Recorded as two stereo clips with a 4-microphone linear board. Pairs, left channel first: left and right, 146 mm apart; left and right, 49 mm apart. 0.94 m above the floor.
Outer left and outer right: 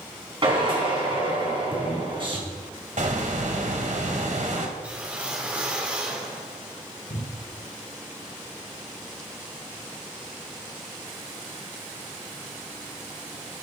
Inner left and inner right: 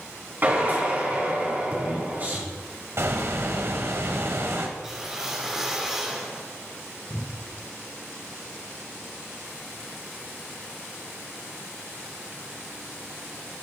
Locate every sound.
0.4 s a drill: 35° right (ahead or behind), 3.5 m
3.0 s a bird: 60° right (ahead or behind), 1.8 m
4.8 s a whoosh: 10° right (ahead or behind), 2.5 m
7.1 s a cupboard door: 80° left, 1.4 m